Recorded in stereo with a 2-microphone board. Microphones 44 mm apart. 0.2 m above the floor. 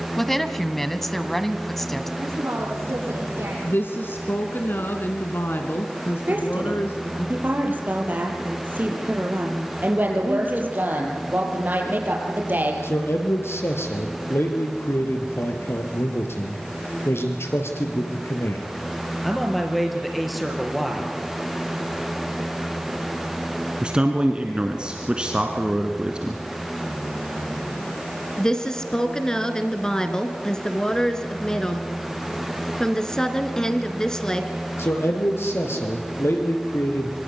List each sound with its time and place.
0.2 s a woman speaking: 5° left (ahead or behind), 1.7 m
2.2 s a woman speaking: 70° right (ahead or behind), 7.5 m
3.6 s a woman speaking: 55° left (ahead or behind), 1.9 m
6.3 s a woman speaking: 40° right (ahead or behind), 5.5 m
9.8 s a woman speaking: 45° right (ahead or behind), 6 m
12.8 s a man speaking: 65° left (ahead or behind), 4.5 m
19.2 s a man speaking: centre (ahead or behind), 4.5 m
23.8 s a man speaking: 20° right (ahead or behind), 2 m
28.4 s a woman speaking: 10° left (ahead or behind), 3 m
34.8 s a man speaking: 65° left (ahead or behind), 5.5 m